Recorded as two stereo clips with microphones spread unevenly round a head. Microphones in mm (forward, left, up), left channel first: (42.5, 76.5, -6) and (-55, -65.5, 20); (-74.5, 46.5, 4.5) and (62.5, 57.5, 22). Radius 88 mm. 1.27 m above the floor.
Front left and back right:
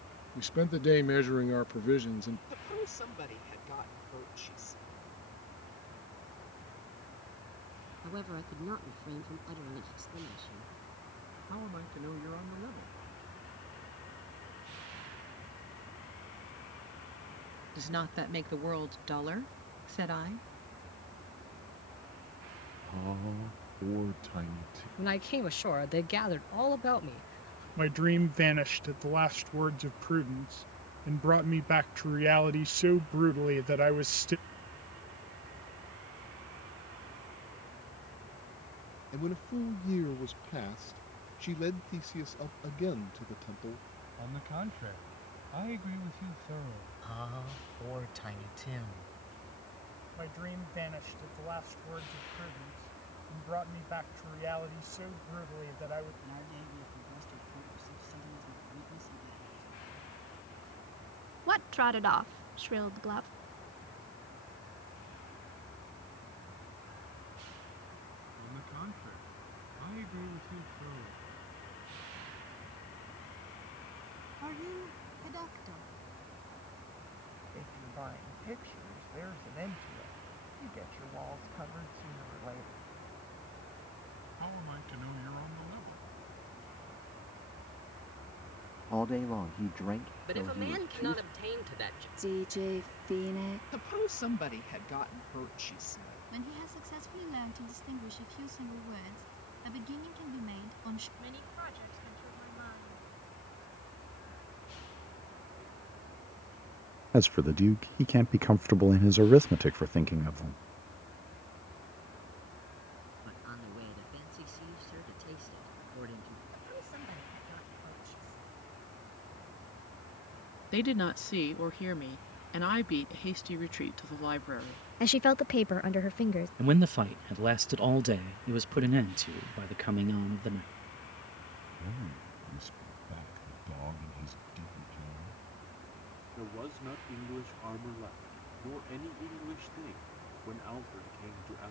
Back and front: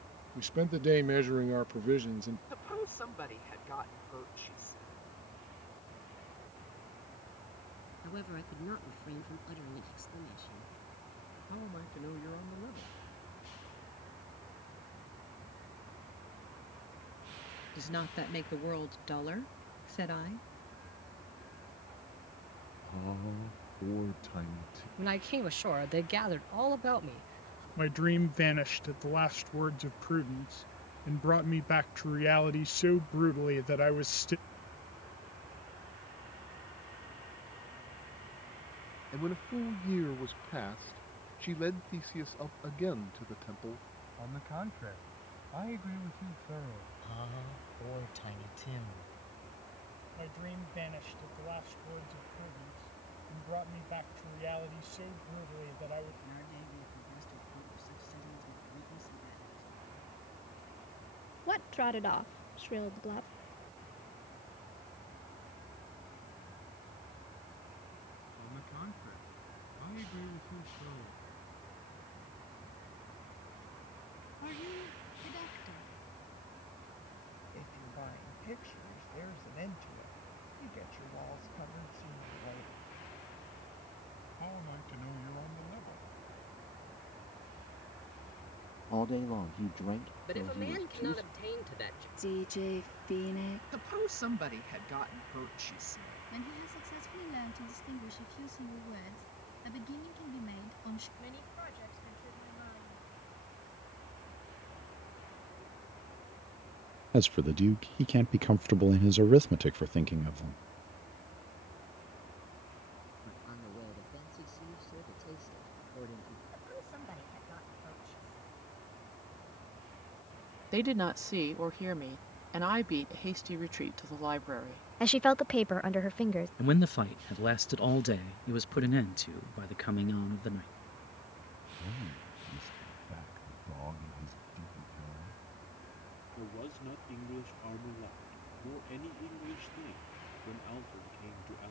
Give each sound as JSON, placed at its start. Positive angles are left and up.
{"t": 0.3, "sound": "a man speaking", "azimuth_deg": 30}
{"t": 2.5, "sound": "a woman speaking", "azimuth_deg": 105}
{"t": 8.0, "sound": "a woman speaking", "azimuth_deg": 170}
{"t": 11.5, "sound": "a man speaking", "azimuth_deg": -155}
{"t": 17.8, "sound": "a woman speaking", "azimuth_deg": -150}
{"t": 22.8, "sound": "a man speaking", "azimuth_deg": -170}
{"t": 25.0, "sound": "a man speaking", "azimuth_deg": 20}
{"t": 27.8, "sound": "a man speaking", "azimuth_deg": -165}
{"t": 39.1, "sound": "a man speaking", "azimuth_deg": 105}
{"t": 44.2, "sound": "a man speaking", "azimuth_deg": -75}
{"t": 47.0, "sound": "a man speaking", "azimuth_deg": 145}
{"t": 50.2, "sound": "a man speaking", "azimuth_deg": -50}
{"t": 56.2, "sound": "a man speaking", "azimuth_deg": 180}
{"t": 61.5, "sound": "a woman speaking", "azimuth_deg": -120}
{"t": 68.4, "sound": "a man speaking", "azimuth_deg": -155}
{"t": 74.4, "sound": "a woman speaking", "azimuth_deg": 165}
{"t": 77.5, "sound": "a woman speaking", "azimuth_deg": 155}
{"t": 84.4, "sound": "a man speaking", "azimuth_deg": -130}
{"t": 88.9, "sound": "a man speaking", "azimuth_deg": 140}
{"t": 90.3, "sound": "a man speaking", "azimuth_deg": -140}
{"t": 92.2, "sound": "a woman speaking", "azimuth_deg": 160}
{"t": 93.7, "sound": "a woman speaking", "azimuth_deg": 10}
{"t": 96.3, "sound": "a woman speaking", "azimuth_deg": -140}
{"t": 101.2, "sound": "a woman speaking", "azimuth_deg": -135}
{"t": 107.1, "sound": "a man speaking", "azimuth_deg": -45}
{"t": 113.2, "sound": "a man speaking", "azimuth_deg": -105}
{"t": 116.5, "sound": "a woman speaking", "azimuth_deg": -80}
{"t": 120.7, "sound": "a woman speaking", "azimuth_deg": 70}
{"t": 125.0, "sound": "a woman speaking", "azimuth_deg": 100}
{"t": 126.6, "sound": "a man speaking", "azimuth_deg": -170}
{"t": 131.8, "sound": "a man speaking", "azimuth_deg": -70}
{"t": 136.4, "sound": "a man speaking", "azimuth_deg": 160}